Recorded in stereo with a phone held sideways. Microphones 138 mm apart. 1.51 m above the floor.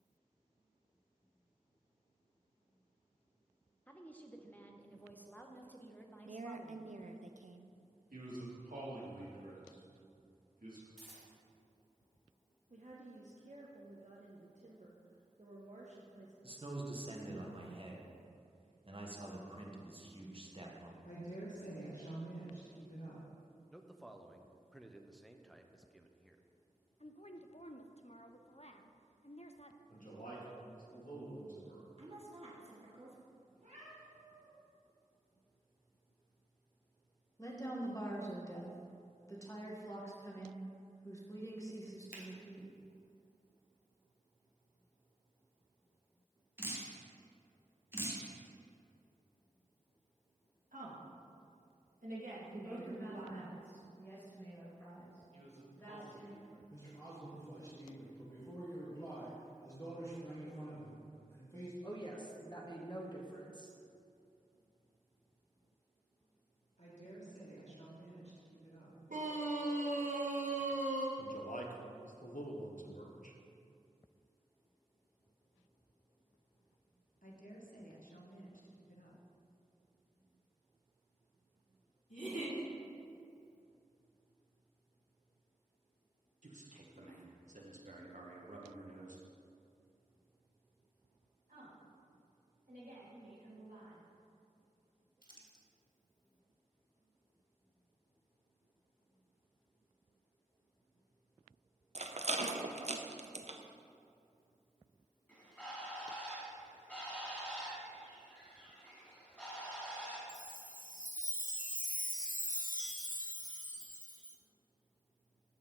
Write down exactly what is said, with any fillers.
Having issued the command in a voice loud enough to be heard by nearer and nearer they came. He was appallingly dressed. His We had to use care when we got into timber. There were marshy places. The snows descended on my head, and I saw the print of his huge step on it. I dare say I shall manage to keep it up. Note the following, printed in the same type as given here. I'm going to Bournemouth tomorrow with the lab, and there's that... On July twelfth, the little whisper. I must not, said Freckles. Let down the bars, O death. The tired flocks come in, whose bleeding ceases to repeat. Come. And again, we go through that house. We estimate our prize. That's it. Mister Oswald flushed deeply, but before he replied, his daughter sprang in front of him and faced. Oh yes, that made no difference. I dare say I shall manage to keep it up. In July comes, the little ones emerge. I dare say I shall manage to keep it up. Just take the man, said Miss Barry, rubbing her nose. Oh, and again he made her move on.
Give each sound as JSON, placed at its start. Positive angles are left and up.
{"t": 3.9, "sound": "a woman speaking", "side_deg": 10, "distance_m": 0.7}
{"t": 6.2, "sound": "a woman speaking", "side_deg": -60, "distance_m": 0.5}
{"t": 8.1, "sound": "a man speaking", "side_deg": -85, "distance_m": 2.0}
{"t": 11.0, "sound": "a camera shutter", "side_deg": -55, "distance_m": 3.0}
{"t": 12.7, "sound": "a woman speaking", "side_deg": -60, "distance_m": 0.8}
{"t": 16.4, "sound": "a man speaking", "side_deg": -40, "distance_m": 1.2}
{"t": 21.1, "sound": "a woman speaking", "side_deg": 60, "distance_m": 1.3}
{"t": 23.7, "sound": "a man speaking", "side_deg": 5, "distance_m": 0.6}
{"t": 27.0, "sound": "a woman speaking", "side_deg": 50, "distance_m": 0.5}
{"t": 29.9, "sound": "a man speaking", "side_deg": 80, "distance_m": 2.5}
{"t": 32.0, "sound": "a woman speaking", "side_deg": -50, "distance_m": 1.3}
{"t": 33.6, "sound": "a cat meowing", "side_deg": -65, "distance_m": 3.0}
{"t": 37.4, "sound": "a woman speaking", "side_deg": 25, "distance_m": 1.4}
{"t": 42.1, "sound": "a finger snap", "side_deg": 75, "distance_m": 1.4}
{"t": 46.6, "sound": "dripping", "side_deg": -15, "distance_m": 1.5}
{"t": 50.7, "sound": "a woman speaking", "side_deg": -85, "distance_m": 1.8}
{"t": 52.5, "sound": "a woman speaking", "side_deg": 20, "distance_m": 2.5}
{"t": 55.3, "sound": "a man speaking", "side_deg": -50, "distance_m": 1.6}
{"t": 56.7, "sound": "a man speaking", "side_deg": 20, "distance_m": 1.7}
{"t": 61.8, "sound": "a woman speaking", "side_deg": 30, "distance_m": 0.9}
{"t": 66.8, "sound": "a woman speaking", "side_deg": 55, "distance_m": 2.5}
{"t": 69.1, "sound": "a scream", "side_deg": -75, "distance_m": 1.4}
{"t": 71.2, "sound": "a man speaking", "side_deg": 75, "distance_m": 0.9}
{"t": 77.2, "sound": "a woman speaking", "side_deg": 75, "distance_m": 1.2}
{"t": 82.1, "sound": "a giggle", "side_deg": 65, "distance_m": 2.5}
{"t": 86.4, "sound": "a man speaking", "side_deg": -65, "distance_m": 1.4}
{"t": 91.5, "sound": "a woman speaking", "side_deg": -85, "distance_m": 3.0}
{"t": 95.2, "sound": "crumpling", "side_deg": -35, "distance_m": 1.3}
{"t": 102.0, "sound": "a rattle", "side_deg": -55, "distance_m": 0.6}
{"t": 105.3, "sound": "a bird", "side_deg": 10, "distance_m": 2.0}
{"t": 110.3, "sound": "a chime", "side_deg": 70, "distance_m": 0.6}